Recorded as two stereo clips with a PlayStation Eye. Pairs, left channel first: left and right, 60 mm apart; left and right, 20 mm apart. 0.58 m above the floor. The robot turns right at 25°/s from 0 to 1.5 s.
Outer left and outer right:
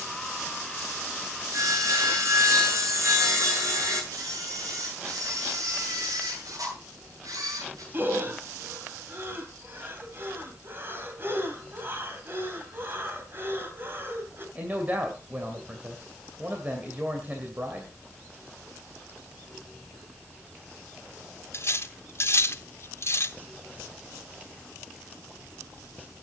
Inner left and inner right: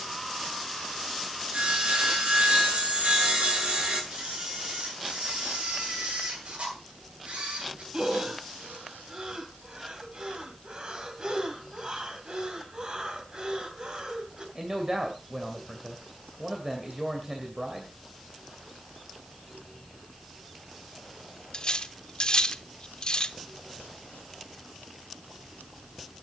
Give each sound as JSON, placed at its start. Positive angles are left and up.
{"t": 1.5, "sound": "sawing", "side_deg": -60, "distance_m": 9.0}
{"t": 4.1, "sound": "a camera shutter", "side_deg": -75, "distance_m": 9.0}
{"t": 7.9, "sound": "breathing", "side_deg": -40, "distance_m": 2.5}
{"t": 14.6, "sound": "a man speaking", "side_deg": -30, "distance_m": 2.5}
{"t": 21.5, "sound": "cutlery clinking", "side_deg": 45, "distance_m": 0.9}